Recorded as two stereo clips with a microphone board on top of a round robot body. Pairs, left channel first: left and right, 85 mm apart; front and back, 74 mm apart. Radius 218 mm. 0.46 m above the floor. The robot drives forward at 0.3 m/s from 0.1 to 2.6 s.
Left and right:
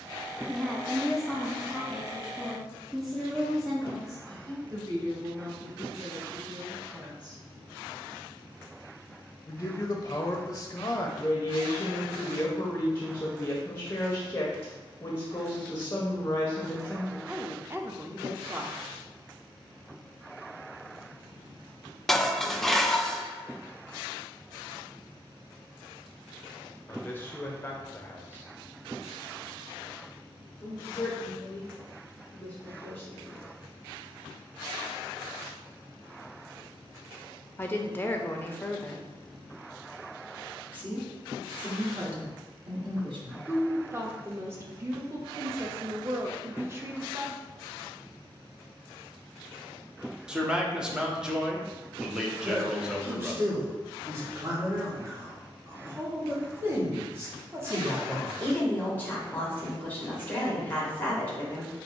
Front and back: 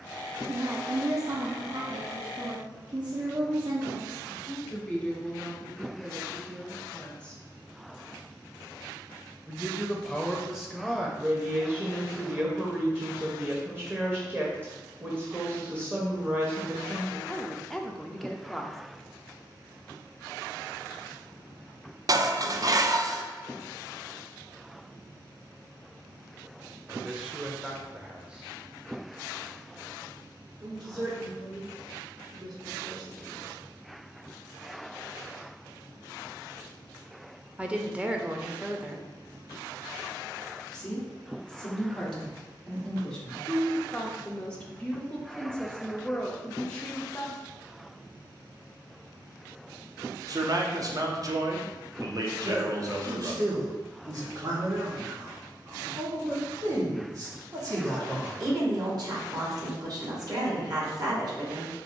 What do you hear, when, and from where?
0.5 s a woman speaking: 175° right, 0.7 m; by 4.2 s straight behind, 1.2 m
4.3 s a woman speaking: 70° right, 1.6 m
9.5 s a man speaking: 90° left, 0.8 m
11.2 s a woman speaking: 135° left, 1.1 m
17.3 s a woman speaking: 85° right, 0.8 m
22.1 s dishes clattering: 175° left, 0.7 m
26.9 s a man speaking: 115° left, 0.8 m
30.6 s a woman speaking: 160° left, 1.3 m
37.6 s a woman speaking: 125° left, 0.8 m
40.7 s a woman speaking: 80° right, 1.6 m
43.5 s a woman speaking: 65° right, 0.9 m
50.3 s a man speaking: 170° right, 0.9 m
52.4 s a man speaking: 150° right, 1.8 m
58.4 s a woman speaking: 160° left, 1.8 m